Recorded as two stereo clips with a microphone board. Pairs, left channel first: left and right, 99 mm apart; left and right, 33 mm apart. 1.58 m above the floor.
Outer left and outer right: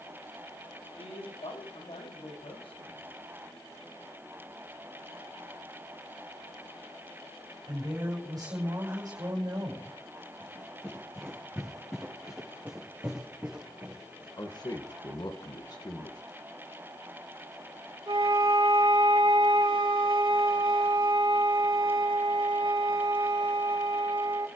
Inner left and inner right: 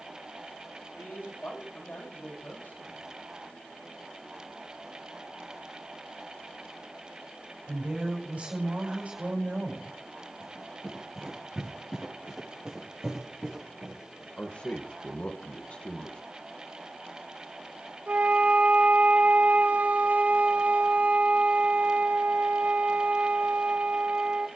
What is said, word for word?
And there was Sir Marhaus well known. Our fate will not be extinguished.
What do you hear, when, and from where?
1.0 s a man speaking: 85° left, 8.5 m; by 3.1 s 80° left, 10 m
7.7 s a woman speaking: 40° right (ahead or behind), 6 m
10.4 s running footsteps: 15° left (ahead or behind), 6 m; by 14.3 s 20° right (ahead or behind), 7 m
14.4 s a man speaking: 45° left (ahead or behind), 1.8 m
18.1 s a flute: 65° right (ahead or behind), 2.5 m